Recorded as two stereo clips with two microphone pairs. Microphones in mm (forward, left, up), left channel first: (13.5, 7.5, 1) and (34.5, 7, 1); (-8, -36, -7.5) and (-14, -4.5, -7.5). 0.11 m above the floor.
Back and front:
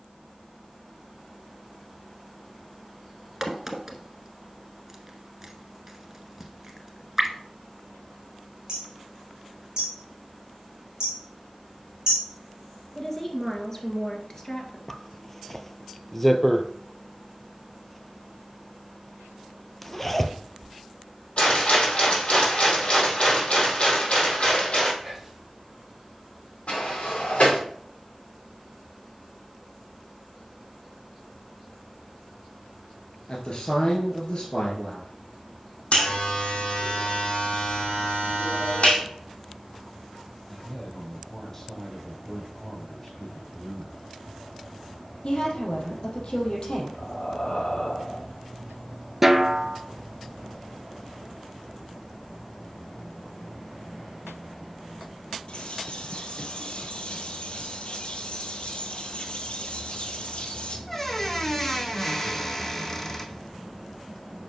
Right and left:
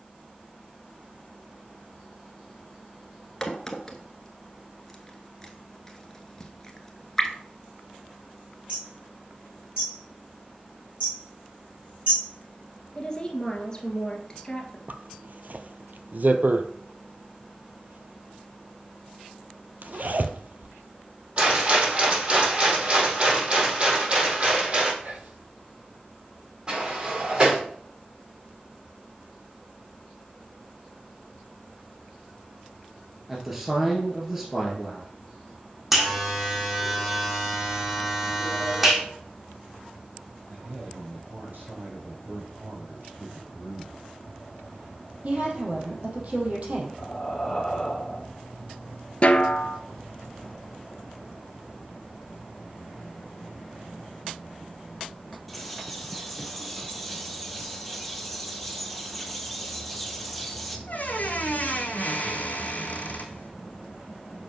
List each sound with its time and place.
3.4 s a crack: 35° right, 1.1 m
8.7 s hammering: 50° left, 2 m
12.9 s a woman speaking: 125° right, 1.6 m
14.9 s a zipper: 95° left, 0.6 m
21.4 s a rattle: 145° left, 4.5 m
25.0 s whispering: 75° left, 2.5 m
26.7 s a sliding door: 160° left, 4 m
33.3 s a man speaking: straight behind, 2.0 m
35.9 s a buzzer: straight behind, 2.5 m
40.5 s a man speaking: 105° left, 4 m
45.2 s a woman speaking: 135° left, 3 m
47.0 s breathing: 155° right, 0.7 m
49.2 s a snare drum: 70° right, 0.5 m
55.5 s a bird: 165° right, 1.3 m
60.9 s a squeak: 115° right, 1.3 m